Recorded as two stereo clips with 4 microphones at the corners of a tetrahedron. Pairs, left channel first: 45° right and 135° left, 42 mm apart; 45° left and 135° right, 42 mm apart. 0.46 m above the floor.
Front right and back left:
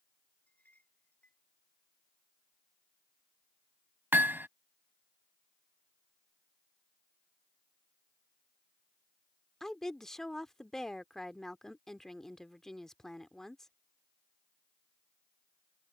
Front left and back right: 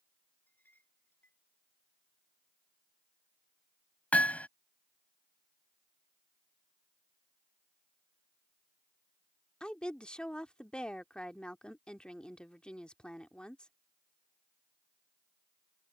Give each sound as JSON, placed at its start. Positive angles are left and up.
{"t": 0.5, "sound": "a clink", "azimuth_deg": 0}
{"t": 4.1, "sound": "hammering", "azimuth_deg": 100}
{"t": 9.6, "sound": "a woman speaking", "azimuth_deg": 20}